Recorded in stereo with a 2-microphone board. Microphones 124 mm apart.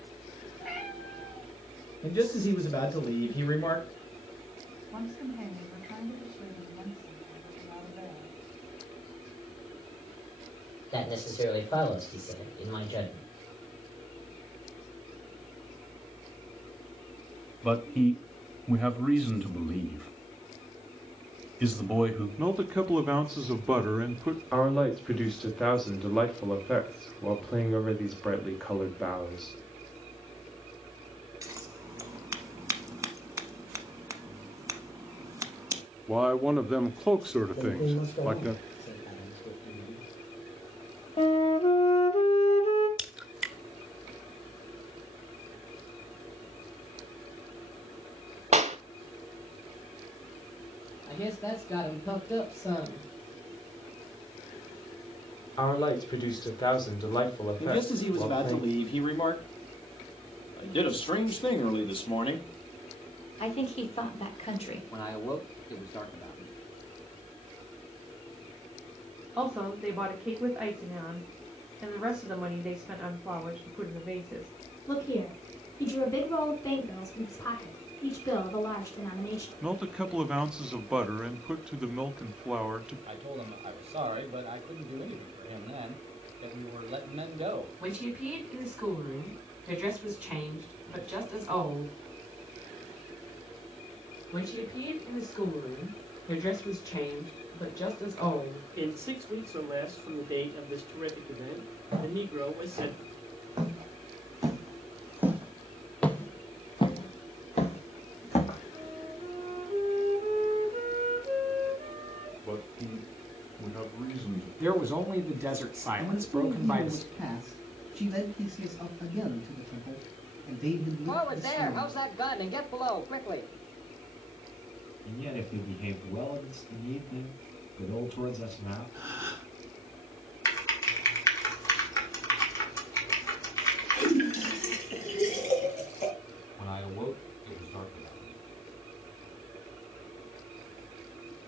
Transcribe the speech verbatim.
And just as he was about to leave, he remarked, "One's companions were trying to persuade me against something, but without avail." That necessarily follows, he said, in my judgment. But he, we have reason to believe, is the boy who melt a couple of ounces of butter and put... Our lights produced a thousand delightful effects while playing over these brightly colored boughs. Why, one of them cloak sort of things, like that. I guess that's got him puffed up some. Our lights produced a thousand delightful effects. And just as he was about playing... to leave, he remarked, "I did a strange thing early this morning." I think he thought that country. When I awoke, it was dark about me. Also, they bought a cake with icing on, and the rest of the money they spent on flowers to put in the vases. Look here. He drew a big roll of bank bills from his pocket, each bill of a large denomination. Melt a couple of ounces of butter and put to the milk and flour to... I told him I was sorry, but I couldn't do anything for him then, that we were letting men go. When she appeared in the schoolroom, her dress was changed, but just as old. When she appeared in the schoolroom, her dress was changed, but just as old. In six weeks or less from the date of this terrific event, the Negro was sent... But he, we have reason to... There was only the desert silence broken by the... was cast, she led Theseus up again to the temple, and bade him... Forward there! How's that gun? And get below, quickly! And yet, if we behaved well against the evening, but ill towards us now. When I awoke, it was dark about me.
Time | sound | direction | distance
0.6 | a cat meowing | centre (ahead or behind) | 4 m
2.0 | a man speaking | 35° left (ahead or behind) | 3 m
4.9 | a woman speaking | 10° right (ahead or behind) | 4 m
10.9 | a man speaking | 30° left (ahead or behind) | 3 m
17.6 | a man speaking | centre (ahead or behind) | 1.1 m
22.4 | a man speaking | 10° right (ahead or behind) | 0.6 m
24.5 | a man speaking | centre (ahead or behind) | 1.1 m
31.4 | scissors | 25° right (ahead or behind) | 0.8 m
36.1 | a man speaking | 5° right (ahead or behind) | 0.6 m
37.5 | a man speaking | 65° left (ahead or behind) | 2.0 m
41.2 | a flute | 55° left (ahead or behind) | 1.0 m
43.0 | a crack | 5° right (ahead or behind) | 0.7 m
48.5 | a clap | 65° right (ahead or behind) | 1.0 m
51.1 | a man speaking | 15° left (ahead or behind) | 2.5 m
55.6 | a man speaking | 35° left (ahead or behind) | 1.8 m
57.6 | a man speaking | 45° left (ahead or behind) | 1.1 m
63.4 | a woman speaking | 55° left (ahead or behind) | 1.7 m
64.9 | a man speaking | 35° left (ahead or behind) | 1.0 m
69.4 | a woman speaking | 5° right (ahead or behind) | 1.3 m
74.9 | a woman speaking | 25° left (ahead or behind) | 2 m
79.6 | a man speaking | 10° right (ahead or behind) | 0.7 m
83.1 | a man speaking | 55° right (ahead or behind) | 1.4 m
87.8 | a woman speaking | 15° right (ahead or behind) | 4.5 m
94.3 | a woman speaking | 30° left (ahead or behind) | 2.5 m
98.8 | a man speaking | 25° right (ahead or behind) | 1.4 m
101.9 | footsteps | 40° right (ahead or behind) | 3 m
108.7 | a flute | 60° right (ahead or behind) | 2.5 m
112.4 | a man speaking | centre (ahead or behind) | 1.4 m
114.6 | a man speaking | 10° right (ahead or behind) | 1.1 m
116.0 | a man speaking | 5° right (ahead or behind) | 4 m
121.1 | a woman speaking | 35° left (ahead or behind) | 1.0 m
125.0 | a man speaking | 75° left (ahead or behind) | 4 m
128.9 | a gasp | 20° right (ahead or behind) | 1.3 m
130.4 | typing on a keyboard | 25° left (ahead or behind) | 1.8 m
133.9 | a splash | 80° left | 1.9 m
136.6 | a man speaking | 45° left (ahead or behind) | 3 m